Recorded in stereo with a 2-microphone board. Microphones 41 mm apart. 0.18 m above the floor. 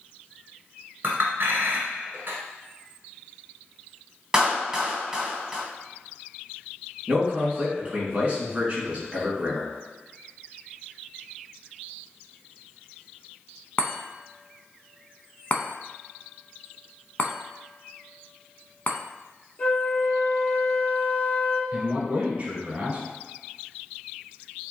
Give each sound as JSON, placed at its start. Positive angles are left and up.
{"t": 1.0, "sound": "a clink", "side_deg": -55, "distance_m": 1.5}
{"t": 4.3, "sound": "a clap", "side_deg": -15, "distance_m": 1.1}
{"t": 7.1, "sound": "a man speaking", "side_deg": -30, "distance_m": 1.8}
{"t": 13.8, "sound": "a chime", "side_deg": 40, "distance_m": 0.6}
{"t": 19.6, "sound": "a flute", "side_deg": 30, "distance_m": 0.9}
{"t": 21.7, "sound": "a man speaking", "side_deg": -30, "distance_m": 1.6}